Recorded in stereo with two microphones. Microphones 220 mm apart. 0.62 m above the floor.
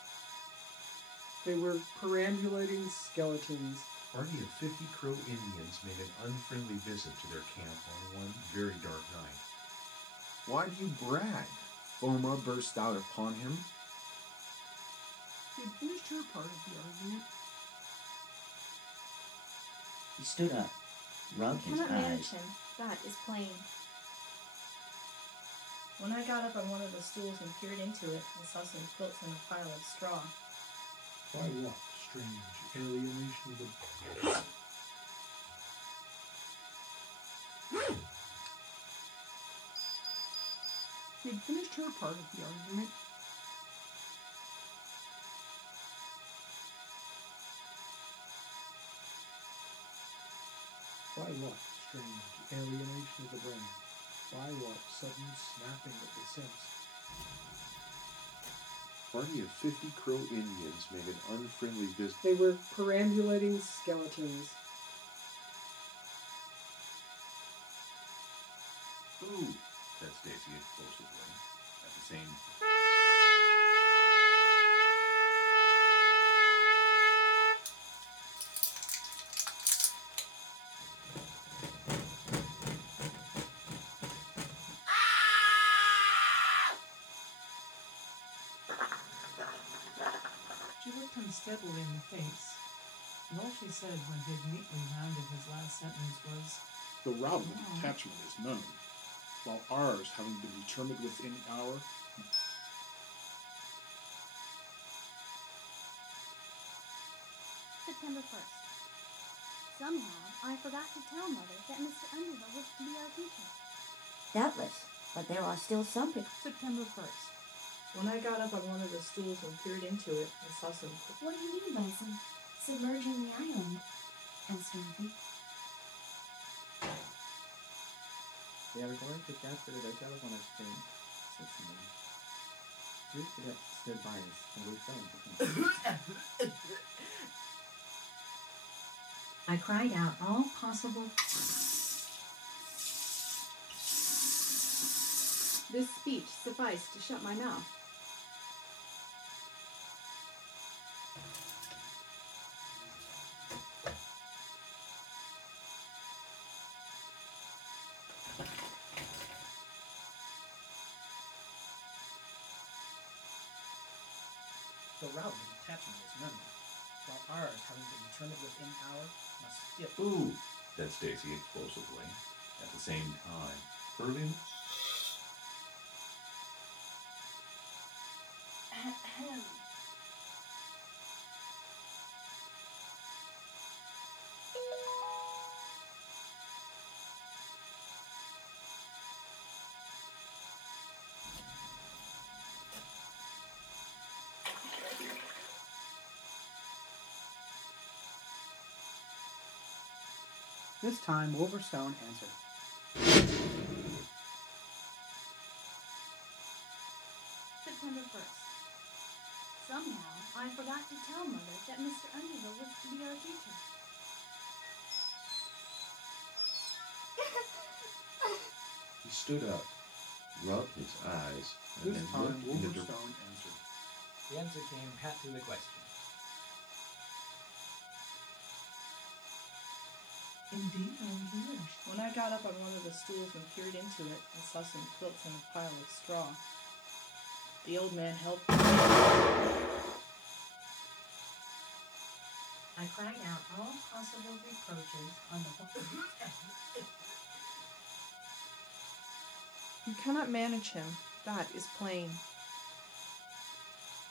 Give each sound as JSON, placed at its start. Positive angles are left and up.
{"t": 1.4, "sound": "a woman speaking", "side_deg": -5, "distance_m": 1.0}
{"t": 4.1, "sound": "a man speaking", "side_deg": 15, "distance_m": 1.9}
{"t": 10.5, "sound": "a man speaking", "side_deg": 20, "distance_m": 0.5}
{"t": 15.6, "sound": "a woman speaking", "side_deg": -15, "distance_m": 1.3}
{"t": 20.2, "sound": "a man speaking", "side_deg": -35, "distance_m": 0.8}
{"t": 21.5, "sound": "a woman speaking", "side_deg": 25, "distance_m": 0.7}
{"t": 26.0, "sound": "a woman speaking", "side_deg": -45, "distance_m": 1.2}
{"t": 31.3, "sound": "a man speaking", "side_deg": -40, "distance_m": 1.4}
{"t": 33.8, "sound": "a zipper", "side_deg": -10, "distance_m": 0.6}
{"t": 39.8, "sound": "an alarm clock", "side_deg": 15, "distance_m": 1.4}
{"t": 41.2, "sound": "a woman speaking", "side_deg": -20, "distance_m": 0.6}
{"t": 51.2, "sound": "a man speaking", "side_deg": -10, "distance_m": 0.9}
{"t": 57.1, "sound": "keys jangling", "side_deg": 35, "distance_m": 0.7}
{"t": 59.1, "sound": "a man speaking", "side_deg": 25, "distance_m": 0.7}
{"t": 62.2, "sound": "a woman speaking", "side_deg": -35, "distance_m": 0.7}
{"t": 69.2, "sound": "a man speaking", "side_deg": 0, "distance_m": 1.2}
{"t": 72.6, "sound": "a trumpet", "side_deg": -45, "distance_m": 0.7}
{"t": 77.7, "sound": "chewing", "side_deg": -5, "distance_m": 1.3}
{"t": 80.8, "sound": "a rattle", "side_deg": 10, "distance_m": 0.5}
{"t": 84.9, "sound": "a scream", "side_deg": -60, "distance_m": 1.1}
{"t": 88.7, "sound": "running footsteps", "side_deg": -25, "distance_m": 0.6}
{"t": 90.8, "sound": "a woman speaking", "side_deg": 30, "distance_m": 1.5}
{"t": 97.0, "sound": "a man speaking", "side_deg": 35, "distance_m": 0.7}
{"t": 102.3, "sound": "a bell", "side_deg": 35, "distance_m": 1.1}
{"t": 107.8, "sound": "a woman speaking", "side_deg": -15, "distance_m": 0.6}
{"t": 114.3, "sound": "a woman speaking", "side_deg": 10, "distance_m": 0.8}
{"t": 116.4, "sound": "a woman speaking", "side_deg": 15, "distance_m": 0.7}
{"t": 117.9, "sound": "a woman speaking", "side_deg": -5, "distance_m": 1.0}
{"t": 121.2, "sound": "a woman speaking", "side_deg": 55, "distance_m": 1.0}
{"t": 126.8, "sound": "a gunshot", "side_deg": 10, "distance_m": 1.4}
{"t": 128.7, "sound": "a man speaking", "side_deg": 20, "distance_m": 0.8}
{"t": 135.4, "sound": "a cough", "side_deg": -10, "distance_m": 1.1}
{"t": 139.5, "sound": "a woman speaking", "side_deg": 25, "distance_m": 1.3}
{"t": 141.2, "sound": "a running tap", "side_deg": 10, "distance_m": 1.6}
{"t": 145.7, "sound": "a woman speaking", "side_deg": 20, "distance_m": 1.3}
{"t": 151.2, "sound": "a drawer", "side_deg": 15, "distance_m": 1.3}
{"t": 158.1, "sound": "crumpling", "side_deg": 30, "distance_m": 1.0}
{"t": 165.0, "sound": "a man speaking", "side_deg": 50, "distance_m": 1.9}
{"t": 170.0, "sound": "a man speaking", "side_deg": 30, "distance_m": 1.4}
{"t": 174.4, "sound": "a hiss", "side_deg": 75, "distance_m": 1.3}
{"t": 178.7, "sound": "throat clearing", "side_deg": 5, "distance_m": 1.7}
{"t": 184.6, "sound": "a ringtone", "side_deg": 40, "distance_m": 0.8}
{"t": 191.2, "sound": "keys jangling", "side_deg": -20, "distance_m": 0.6}
{"t": 194.4, "sound": "a splash", "side_deg": 15, "distance_m": 1.7}
{"t": 200.8, "sound": "a man speaking", "side_deg": -15, "distance_m": 0.6}
{"t": 202.9, "sound": "a whoosh", "side_deg": 55, "distance_m": 0.9}
{"t": 207.7, "sound": "a woman speaking", "side_deg": -5, "distance_m": 1.2}
{"t": 214.6, "sound": "a squeak", "side_deg": 25, "distance_m": 0.5}
{"t": 217.2, "sound": "a gasp", "side_deg": 25, "distance_m": 0.8}
{"t": 219.0, "sound": "a man speaking", "side_deg": -40, "distance_m": 1.3}
{"t": 221.8, "sound": "a man speaking", "side_deg": 30, "distance_m": 1.2}
{"t": 224.3, "sound": "a man speaking", "side_deg": 10, "distance_m": 1.7}
{"t": 230.5, "sound": "a woman speaking", "side_deg": 40, "distance_m": 1.7}
{"t": 231.9, "sound": "a woman speaking", "side_deg": 35, "distance_m": 0.9}
{"t": 238.5, "sound": "an explosion", "side_deg": 10, "distance_m": 1.9}
{"t": 242.8, "sound": "a woman speaking", "side_deg": 15, "distance_m": 1.6}
{"t": 245.7, "sound": "a cough", "side_deg": 10, "distance_m": 1.9}
{"t": 249.9, "sound": "a woman speaking", "side_deg": 0, "distance_m": 0.5}